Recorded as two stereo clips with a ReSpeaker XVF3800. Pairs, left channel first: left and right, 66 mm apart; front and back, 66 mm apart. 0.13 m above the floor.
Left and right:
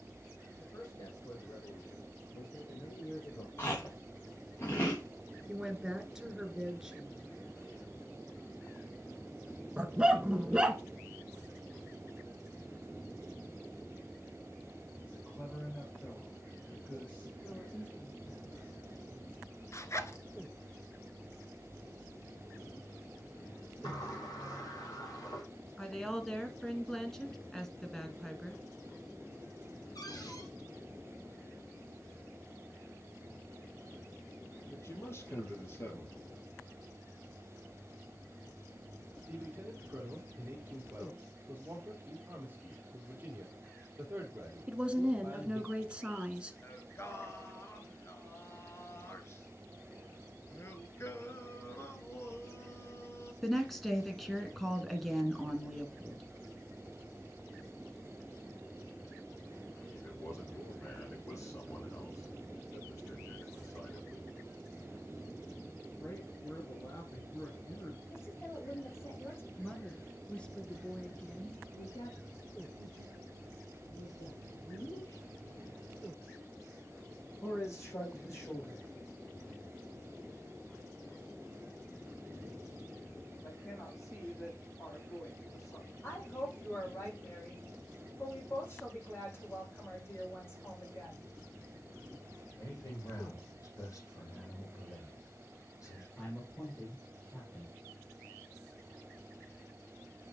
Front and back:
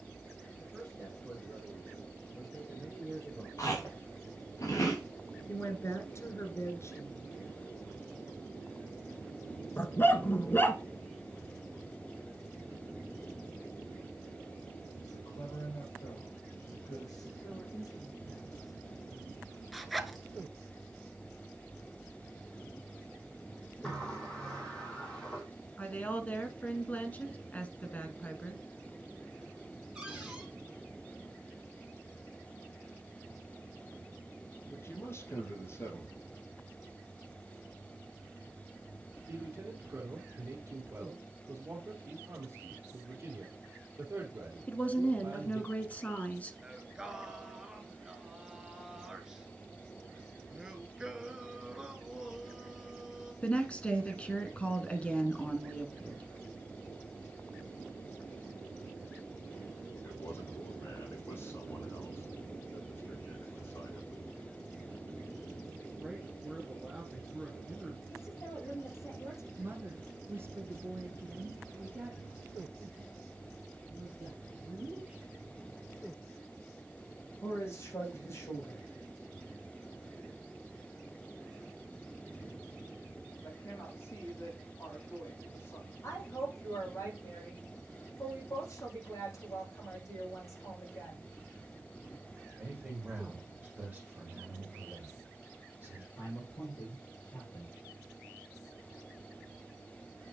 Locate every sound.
0.6 s a man speaking: 70° left, 4.5 m; by 3.5 s 85° left, 3 m
3.6 s chewing: 40° left, 3.5 m
5.5 s a woman speaking: 15° right, 1.7 m
9.8 s a dog barking: 25° right, 0.7 m
15.0 s a man speaking: 25° left, 5 m
17.4 s a woman speaking: 30° left, 4.5 m
19.7 s a zipper: 90° left, 0.8 m
23.8 s a sliding door: 75° left, 3.5 m
25.8 s a woman speaking: 15° left, 1.2 m
29.9 s a cupboard door: 105° left, 3.5 m
34.7 s a man speaking: 45° left, 2.5 m
39.3 s a man speaking: 140° right, 2 m
44.7 s a woman speaking: 35° right, 1.1 m
46.6 s singing: 105° left, 1.2 m
53.4 s a woman speaking: 10° left, 1.4 m
60.0 s a man speaking: 50° left, 7 m
66.0 s a man speaking: 95° left, 1.3 m
68.1 s a woman speaking: 45° left, 3.5 m
69.6 s a woman speaking: 155° left, 1.3 m
71.7 s a woman speaking: 105° left, 2.5 m
77.4 s a man speaking: 45° left, 6.5 m
83.4 s a woman speaking: 50° left, 7 m
86.0 s a woman speaking: 40° left, 6.5 m
92.6 s a man speaking: 120° left, 4.5 m
96.2 s a man speaking: 20° left, 4.5 m